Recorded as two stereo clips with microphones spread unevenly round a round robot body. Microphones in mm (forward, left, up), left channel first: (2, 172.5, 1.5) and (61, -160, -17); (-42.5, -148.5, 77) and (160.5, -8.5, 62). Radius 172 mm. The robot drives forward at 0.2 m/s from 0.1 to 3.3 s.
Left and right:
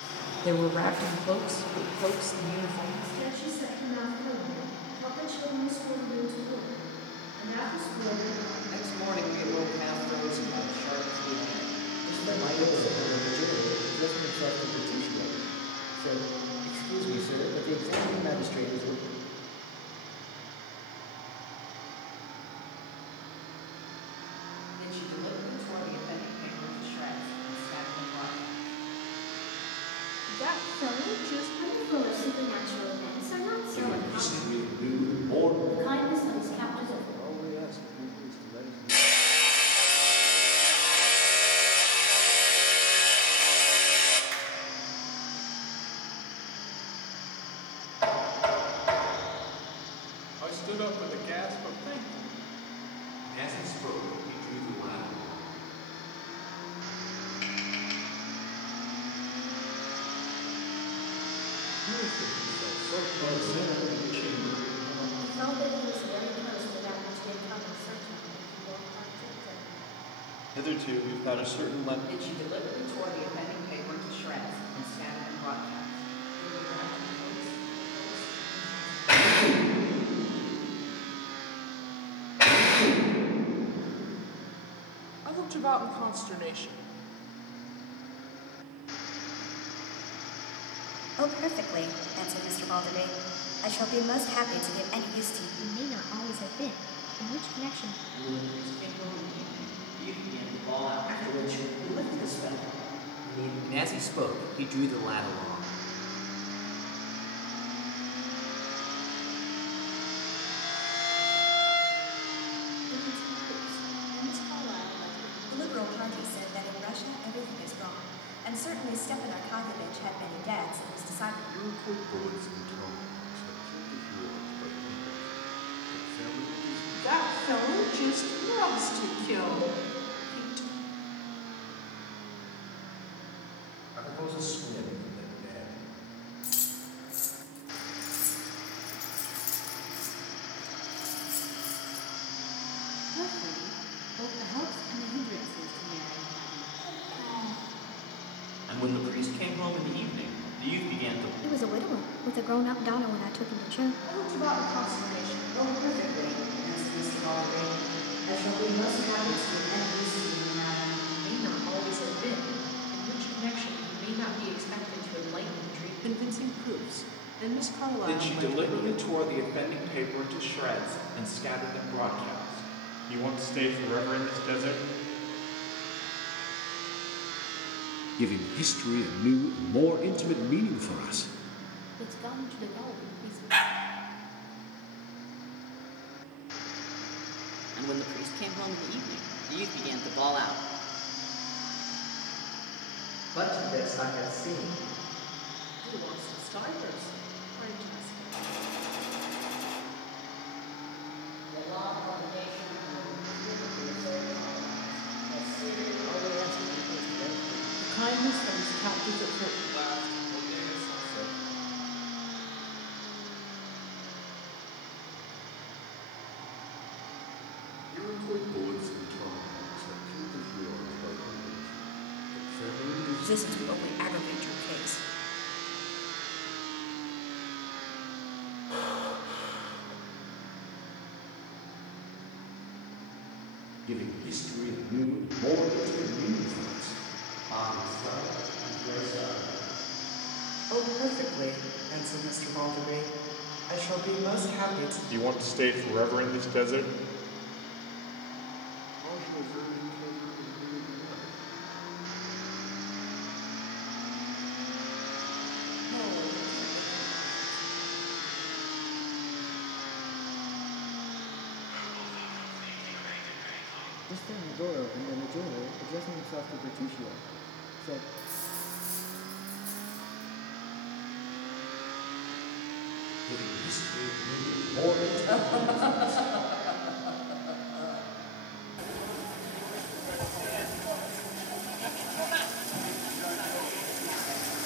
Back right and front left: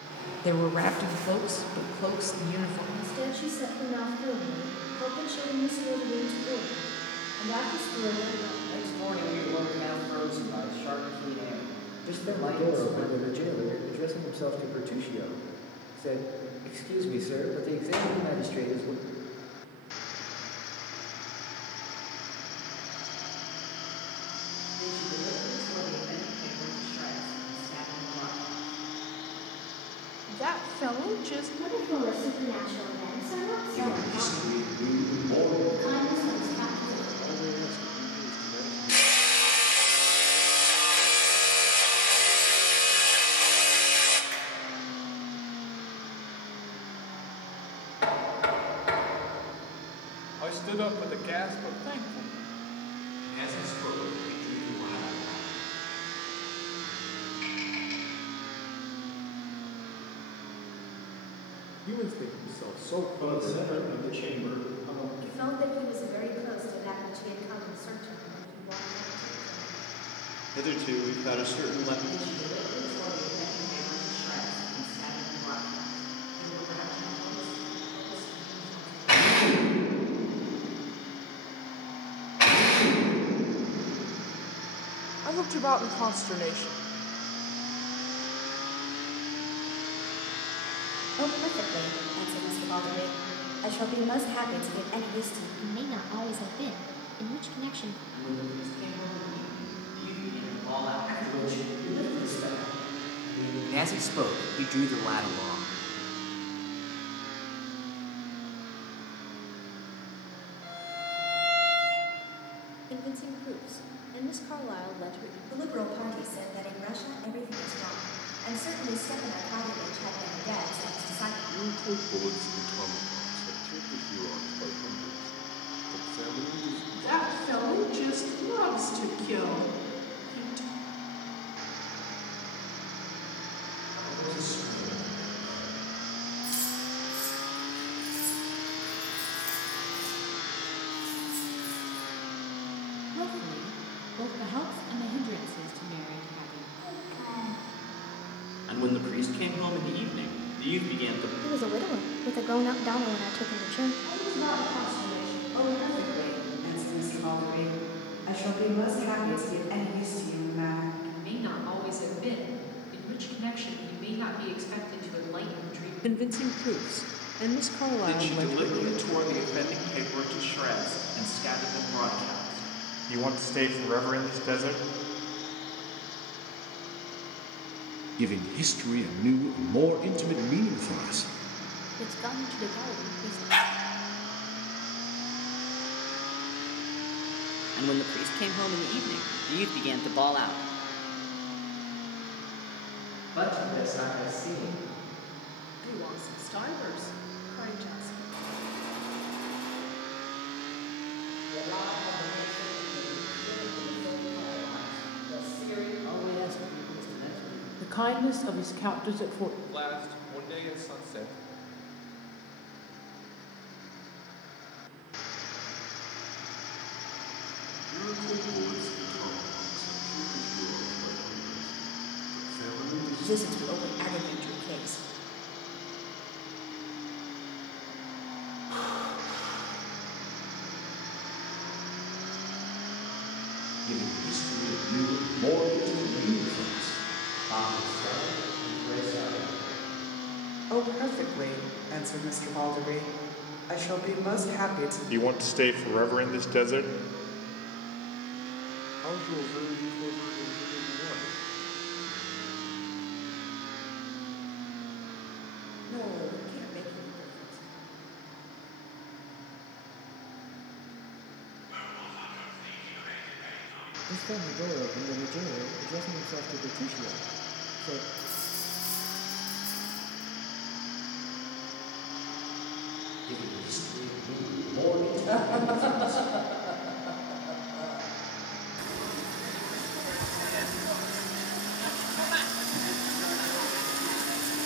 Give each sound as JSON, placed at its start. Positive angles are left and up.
{"t": 0.4, "sound": "a woman speaking", "azimuth_deg": 170, "distance_m": 0.7}
{"t": 2.9, "sound": "a woman speaking", "azimuth_deg": -45, "distance_m": 3.5}
{"t": 8.7, "sound": "a man speaking", "azimuth_deg": 145, "distance_m": 2.0}
{"t": 12.1, "sound": "a man speaking", "azimuth_deg": 160, "distance_m": 1.4}
{"t": 17.9, "sound": "a gunshot", "azimuth_deg": -145, "distance_m": 1.5}
{"t": 24.8, "sound": "a woman speaking", "azimuth_deg": 155, "distance_m": 1.6}
{"t": 30.3, "sound": "a woman speaking", "azimuth_deg": -45, "distance_m": 0.9}
{"t": 31.6, "sound": "a woman speaking", "azimuth_deg": 125, "distance_m": 1.8}
{"t": 33.7, "sound": "a man speaking", "azimuth_deg": -155, "distance_m": 4.5}
{"t": 35.7, "sound": "a woman speaking", "azimuth_deg": -155, "distance_m": 4.0}
{"t": 37.1, "sound": "a man speaking", "azimuth_deg": -145, "distance_m": 0.7}
{"t": 38.9, "sound": "hammering", "azimuth_deg": 165, "distance_m": 0.5}
{"t": 44.3, "sound": "a finger snap", "azimuth_deg": -100, "distance_m": 5.0}
{"t": 48.0, "sound": "knocking", "azimuth_deg": -95, "distance_m": 1.7}
{"t": 50.4, "sound": "a man speaking", "azimuth_deg": -60, "distance_m": 1.5}
{"t": 53.2, "sound": "a man speaking", "azimuth_deg": -155, "distance_m": 4.5}
{"t": 57.4, "sound": "tapping", "azimuth_deg": 155, "distance_m": 3.5}
{"t": 61.9, "sound": "a man speaking", "azimuth_deg": -135, "distance_m": 1.0}
{"t": 63.2, "sound": "a man speaking", "azimuth_deg": 150, "distance_m": 3.0}
{"t": 65.2, "sound": "a woman speaking", "azimuth_deg": -160, "distance_m": 3.0}
{"t": 70.5, "sound": "a man speaking", "azimuth_deg": 175, "distance_m": 1.1}
{"t": 72.1, "sound": "a woman speaking", "azimuth_deg": 165, "distance_m": 2.5}
{"t": 76.4, "sound": "a woman speaking", "azimuth_deg": -135, "distance_m": 4.0}
{"t": 79.1, "sound": "a drill", "azimuth_deg": -175, "distance_m": 3.0}
{"t": 85.2, "sound": "a woman speaking", "azimuth_deg": -65, "distance_m": 0.6}
{"t": 91.2, "sound": "a woman speaking", "azimuth_deg": 140, "distance_m": 0.9}
{"t": 95.6, "sound": "a woman speaking", "azimuth_deg": 15, "distance_m": 1.0}
{"t": 98.1, "sound": "a man speaking", "azimuth_deg": -140, "distance_m": 5.0}
{"t": 101.1, "sound": "a man speaking", "azimuth_deg": -170, "distance_m": 5.0}
{"t": 103.7, "sound": "a man speaking", "azimuth_deg": -40, "distance_m": 1.2}
{"t": 110.6, "sound": "a violin", "azimuth_deg": 120, "distance_m": 1.5}
{"t": 112.9, "sound": "a woman speaking", "azimuth_deg": -75, "distance_m": 1.3}
{"t": 115.5, "sound": "a woman speaking", "azimuth_deg": 145, "distance_m": 1.7}
{"t": 121.5, "sound": "a man speaking", "azimuth_deg": -90, "distance_m": 1.1}
{"t": 126.9, "sound": "a woman speaking", "azimuth_deg": 165, "distance_m": 1.6}
{"t": 129.6, "sound": "a cowbell", "azimuth_deg": -115, "distance_m": 0.8}
{"t": 134.0, "sound": "a man speaking", "azimuth_deg": -165, "distance_m": 4.0}
{"t": 136.4, "sound": "keys jangling", "azimuth_deg": 135, "distance_m": 1.7}
{"t": 143.2, "sound": "a woman speaking", "azimuth_deg": -30, "distance_m": 0.9}
{"t": 146.8, "sound": "a child speaking", "azimuth_deg": -160, "distance_m": 2.0}
{"t": 148.7, "sound": "a man speaking", "azimuth_deg": -105, "distance_m": 1.9}
{"t": 151.4, "sound": "a woman speaking", "azimuth_deg": 120, "distance_m": 0.6}
{"t": 154.1, "sound": "a woman speaking", "azimuth_deg": 140, "distance_m": 3.0}
{"t": 155.5, "sound": "a woman speaking", "azimuth_deg": -145, "distance_m": 1.9}
{"t": 161.0, "sound": "a woman speaking", "azimuth_deg": -170, "distance_m": 3.5}
{"t": 166.0, "sound": "a woman speaking", "azimuth_deg": -95, "distance_m": 0.7}
{"t": 168.1, "sound": "a woman speaking", "azimuth_deg": -145, "distance_m": 1.6}
{"t": 173.1, "sound": "a man speaking", "azimuth_deg": -35, "distance_m": 1.0}
{"t": 178.2, "sound": "a man speaking", "azimuth_deg": 45, "distance_m": 0.6}
{"t": 182.0, "sound": "a woman speaking", "azimuth_deg": -50, "distance_m": 1.0}
{"t": 183.5, "sound": "a dog barking", "azimuth_deg": -130, "distance_m": 0.9}
{"t": 187.8, "sound": "a man speaking", "azimuth_deg": -105, "distance_m": 0.5}
{"t": 193.3, "sound": "a woman speaking", "azimuth_deg": 175, "distance_m": 2.0}
{"t": 195.8, "sound": "a woman speaking", "azimuth_deg": -125, "distance_m": 1.4}
{"t": 198.3, "sound": "a gunshot", "azimuth_deg": 140, "distance_m": 1.2}
{"t": 201.5, "sound": "a man speaking", "azimuth_deg": -65, "distance_m": 2.5}
{"t": 206.0, "sound": "a man speaking", "azimuth_deg": -175, "distance_m": 1.8}
{"t": 207.8, "sound": "a woman speaking", "azimuth_deg": -75, "distance_m": 1.0}
{"t": 209.6, "sound": "a man speaking", "azimuth_deg": 155, "distance_m": 1.2}
{"t": 217.9, "sound": "a man speaking", "azimuth_deg": -150, "distance_m": 1.7}
{"t": 223.2, "sound": "a woman speaking", "azimuth_deg": 145, "distance_m": 0.8}
{"t": 228.7, "sound": "breathing", "azimuth_deg": 175, "distance_m": 1.1}
{"t": 233.9, "sound": "a man speaking", "azimuth_deg": -55, "distance_m": 1.4}
{"t": 237.5, "sound": "a man speaking", "azimuth_deg": -65, "distance_m": 4.5}
{"t": 240.7, "sound": "a woman speaking", "azimuth_deg": -65, "distance_m": 2.0}
{"t": 245.1, "sound": "a man speaking", "azimuth_deg": -120, "distance_m": 0.7}
{"t": 249.0, "sound": "a man speaking", "azimuth_deg": -65, "distance_m": 1.0}
{"t": 255.9, "sound": "a woman speaking", "azimuth_deg": 150, "distance_m": 1.2}
{"t": 261.7, "sound": "whispering", "azimuth_deg": 145, "distance_m": 3.0}
{"t": 264.1, "sound": "a man speaking", "azimuth_deg": 20, "distance_m": 0.7}
{"t": 268.2, "sound": "a dropped coin", "azimuth_deg": -90, "distance_m": 5.0}
{"t": 273.3, "sound": "a man speaking", "azimuth_deg": 180, "distance_m": 3.5}
{"t": 275.3, "sound": "laughter", "azimuth_deg": 150, "distance_m": 1.4}
{"t": 278.8, "sound": "frying", "azimuth_deg": -10, "distance_m": 0.5}